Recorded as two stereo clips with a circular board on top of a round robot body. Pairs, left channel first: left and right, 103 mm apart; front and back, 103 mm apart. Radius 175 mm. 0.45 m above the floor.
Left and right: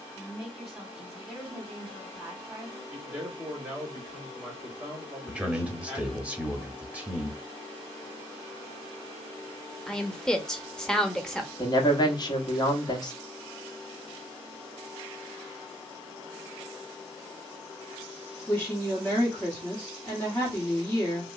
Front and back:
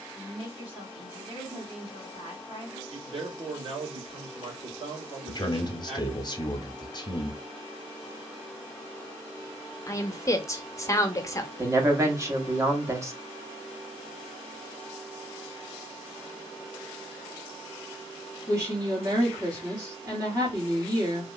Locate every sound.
0.1 s a woman speaking: 175° right, 2.5 m
2.9 s a man speaking: 170° right, 1.9 m
5.3 s a man speaking: 15° right, 1.0 m
9.9 s a woman speaking: 10° left, 0.9 m
11.6 s a woman speaking: 125° left, 1.1 m
18.5 s a woman speaking: 155° left, 1.6 m